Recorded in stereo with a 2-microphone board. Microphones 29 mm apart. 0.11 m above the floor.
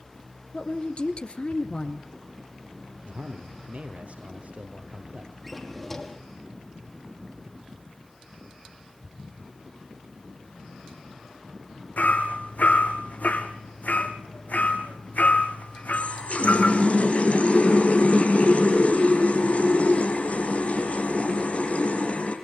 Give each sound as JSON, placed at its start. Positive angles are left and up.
{"t": 0.5, "sound": "a woman speaking", "side_deg": 35, "distance_m": 1.7}
{"t": 3.0, "sound": "a man speaking", "side_deg": -50, "distance_m": 2.5}
{"t": 5.4, "sound": "a drawer", "side_deg": 10, "distance_m": 2.5}
{"t": 12.0, "sound": "hammering", "side_deg": 60, "distance_m": 1.8}
{"t": 15.9, "sound": "a running tap", "side_deg": 50, "distance_m": 3.5}